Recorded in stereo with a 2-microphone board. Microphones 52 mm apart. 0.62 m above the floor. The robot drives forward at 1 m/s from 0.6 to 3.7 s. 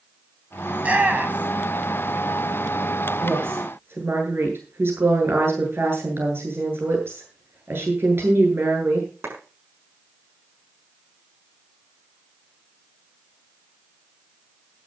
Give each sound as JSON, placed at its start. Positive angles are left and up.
{"t": 0.7, "sound": "a shout", "side_deg": -30, "distance_m": 6.0}
{"t": 3.2, "sound": "a woman speaking", "side_deg": -50, "distance_m": 9.5}
{"t": 9.2, "sound": "a clap", "side_deg": -60, "distance_m": 6.0}